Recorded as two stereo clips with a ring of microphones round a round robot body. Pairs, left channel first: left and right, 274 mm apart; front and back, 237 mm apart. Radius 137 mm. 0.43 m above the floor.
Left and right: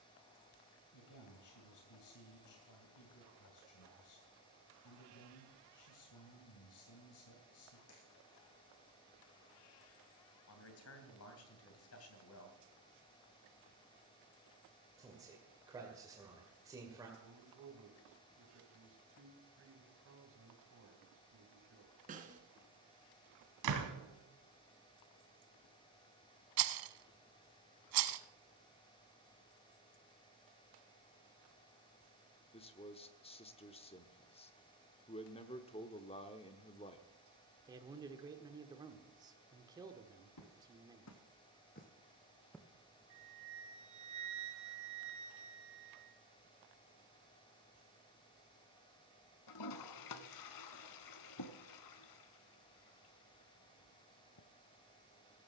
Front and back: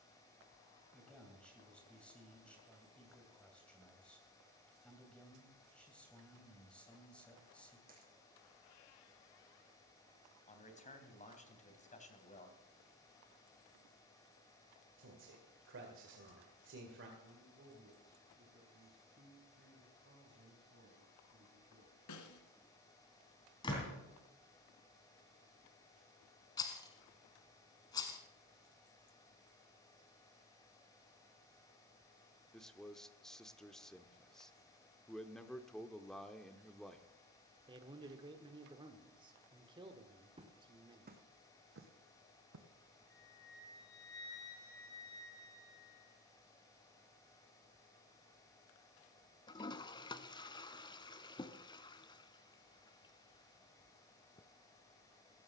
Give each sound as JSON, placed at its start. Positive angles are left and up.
{"t": 0.9, "sound": "a man speaking", "azimuth_deg": 85, "distance_m": 2.5}
{"t": 7.9, "sound": "a dropped coin", "azimuth_deg": 125, "distance_m": 6.0}
{"t": 10.5, "sound": "a man speaking", "azimuth_deg": 55, "distance_m": 3.0}
{"t": 15.0, "sound": "a man speaking", "azimuth_deg": -165, "distance_m": 2.0}
{"t": 17.2, "sound": "a man speaking", "azimuth_deg": -130, "distance_m": 4.0}
{"t": 22.1, "sound": "a snare drum", "azimuth_deg": -25, "distance_m": 1.8}
{"t": 23.6, "sound": "a door slam", "azimuth_deg": -75, "distance_m": 3.0}
{"t": 26.6, "sound": "a rattle", "azimuth_deg": -75, "distance_m": 0.9}
{"t": 32.5, "sound": "a man speaking", "azimuth_deg": 85, "distance_m": 0.9}
{"t": 37.7, "sound": "a man speaking", "azimuth_deg": -140, "distance_m": 1.2}
{"t": 40.4, "sound": "footsteps", "azimuth_deg": 115, "distance_m": 2.5}
{"t": 43.1, "sound": "a flute", "azimuth_deg": -50, "distance_m": 1.6}
{"t": 49.5, "sound": "a toilet flushing", "azimuth_deg": 70, "distance_m": 0.8}